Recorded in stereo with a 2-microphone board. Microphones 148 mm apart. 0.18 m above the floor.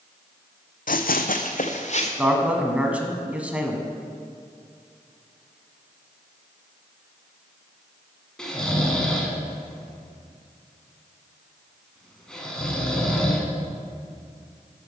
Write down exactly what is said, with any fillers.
Startled and nurtured, you silent.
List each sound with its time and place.
0.9 s running footsteps: 70° left (ahead or behind), 0.7 m; by 2.1 s 45° left (ahead or behind), 1.7 m
2.2 s a man speaking: 10° right (ahead or behind), 1.1 m
8.4 s snoring: 5° left (ahead or behind), 1.4 m